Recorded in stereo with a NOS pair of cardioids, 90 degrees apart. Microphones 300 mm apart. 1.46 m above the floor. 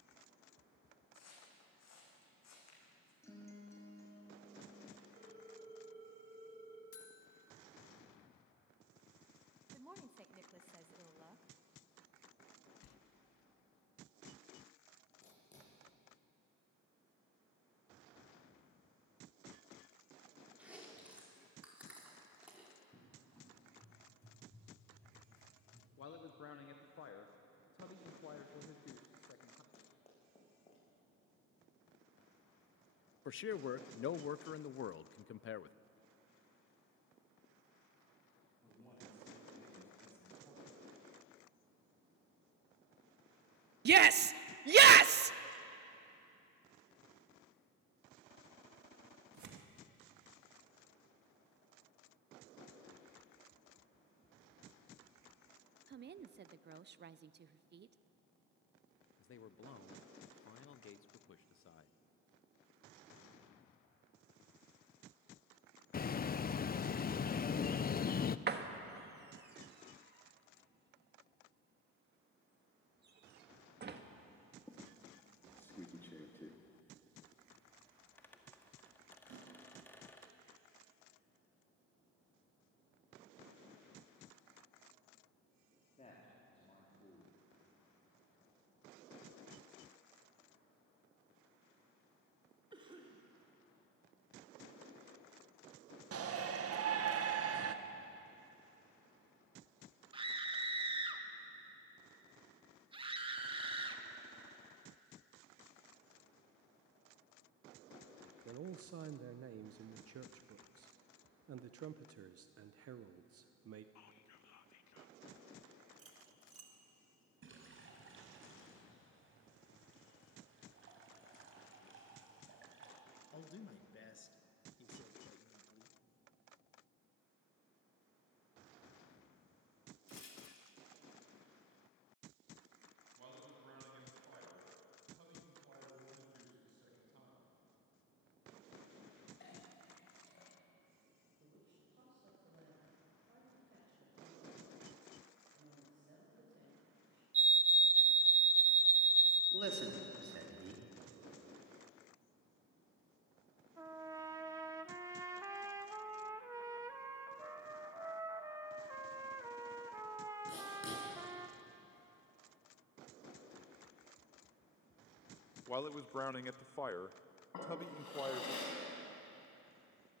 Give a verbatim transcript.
Good morning, Saint Nicholas, says ill luck. While it was browning at the fire, Tubby inquired for his boots a second time. For sheer work, no worker in the world can compare with it. Yes! Yes! Come in, said the Groche, rising to her feet. As they were blown, the final gates were pushed aside. Squeaky chair, too. And all signed their names in the church books, and the trumpeters and heralds made... I'll do my best, he said quietly. While it was browning in the fire, Tubby inquired for his boots a second time. Listen, said he. While it was browning at the fire, Tubby inquired...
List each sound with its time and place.
1.1 s footsteps: 60° left, 5.5 m; by 3.1 s 70° left, 6 m
3.2 s a guitar: 10° left, 5 m
5.2 s a ringtone: 30° right, 6 m
6.9 s a buzzer: 45° left, 2.0 m
9.7 s a woman speaking: 5° right, 1.3 m
12.8 s a sliding door: 50° left, 0.9 m
15.2 s writing: 25° left, 10 m
20.6 s chewing: 5° right, 5 m
22.9 s a cupboard door: 5° left, 8.5 m
26.0 s a man speaking: 50° left, 1.4 m
29.7 s running footsteps: 20° left, 6.5 m
33.2 s a man speaking: 40° left, 0.5 m
38.6 s a man speaking: 5° left, 9.5 m
43.9 s a shout: 35° right, 0.6 m
49.3 s tearing paper: 65° right, 2.5 m
55.9 s a woman speaking: 35° right, 0.7 m
59.2 s a man speaking: 45° left, 0.8 m
65.9 s a bird: 30° left, 0.6 m
68.5 s a door slam: 35° right, 1.7 m
74.7 s a squeak: 5° left, 1.9 m
79.3 s a thud: 55° right, 4 m
86.0 s a man speaking: 25° left, 4 m
92.7 s a cough: 15° right, 4.5 m
96.1 s a shout: 50° right, 1.7 m
100.1 s a scream: 15° right, 1.9 m
108.5 s a man speaking: 50° right, 0.8 m
114.0 s whispering: 70° left, 1.3 m
116.0 s cutlery clinking: 50° right, 3 m
117.4 s a splash: 45° right, 5 m
123.3 s a man speaking: 40° left, 1.6 m
130.1 s a rattle: 40° left, 3.5 m
133.2 s a man speaking: 50° right, 8 m
139.4 s a clink: 35° left, 6.5 m
141.4 s a woman speaking: 35° right, 6 m
147.3 s a fire alarm: 45° right, 2 m
149.5 s a man speaking: 50° right, 3.5 m
153.8 s a trumpet: 10° right, 1.2 m
160.5 s writing: 40° left, 9 m
165.7 s a man speaking: 10° left, 0.6 m
167.5 s a drawer: 70° left, 6.5 m